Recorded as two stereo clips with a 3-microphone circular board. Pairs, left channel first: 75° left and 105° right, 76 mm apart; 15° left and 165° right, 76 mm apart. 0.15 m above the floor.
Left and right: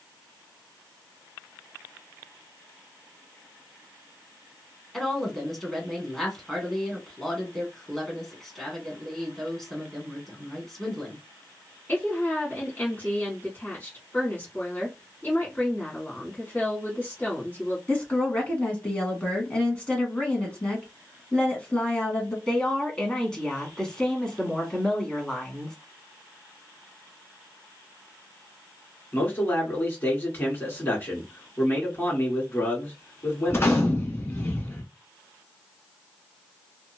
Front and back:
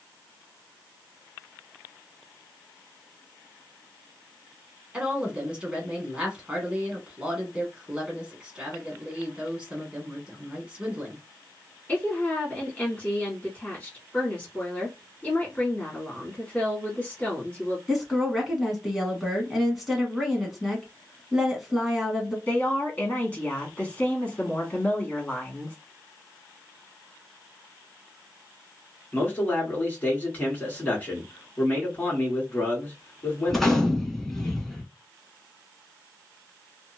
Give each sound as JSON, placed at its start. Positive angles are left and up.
{"t": 4.9, "sound": "a woman speaking", "azimuth_deg": 150, "distance_m": 1.2}
{"t": 11.9, "sound": "a woman speaking", "azimuth_deg": 55, "distance_m": 1.5}
{"t": 17.9, "sound": "a woman speaking", "azimuth_deg": 110, "distance_m": 1.2}
{"t": 22.5, "sound": "a woman speaking", "azimuth_deg": 15, "distance_m": 1.1}
{"t": 29.1, "sound": "a man speaking", "azimuth_deg": 55, "distance_m": 1.6}
{"t": 33.5, "sound": "a gunshot", "azimuth_deg": 100, "distance_m": 1.0}